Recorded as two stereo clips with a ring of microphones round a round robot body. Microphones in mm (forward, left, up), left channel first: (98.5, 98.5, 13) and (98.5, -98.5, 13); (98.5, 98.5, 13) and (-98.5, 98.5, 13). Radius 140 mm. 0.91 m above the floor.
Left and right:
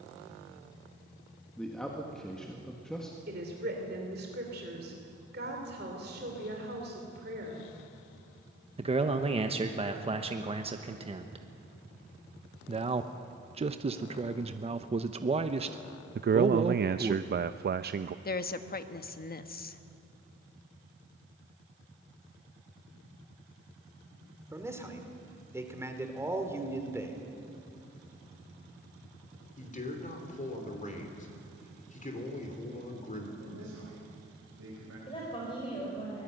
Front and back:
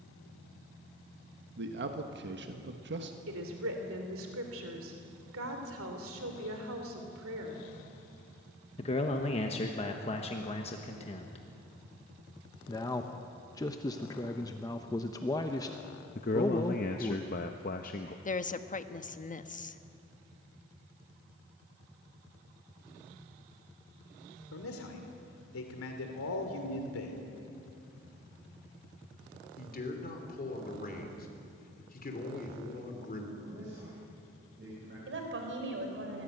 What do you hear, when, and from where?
1.6 s a man speaking: 175° left, 1.3 m
3.3 s a woman speaking: 145° right, 3 m
8.8 s a man speaking: 45° right, 1.1 m
12.7 s a man speaking: 60° right, 0.7 m
16.1 s a man speaking: 55° right, 0.5 m
18.2 s a woman speaking: 50° left, 1.3 m
24.5 s a man speaking: 15° right, 2.5 m
29.6 s a man speaking: 40° left, 3.5 m
33.4 s a man speaking: 120° right, 5 m
35.1 s a woman speaking: 160° left, 4.5 m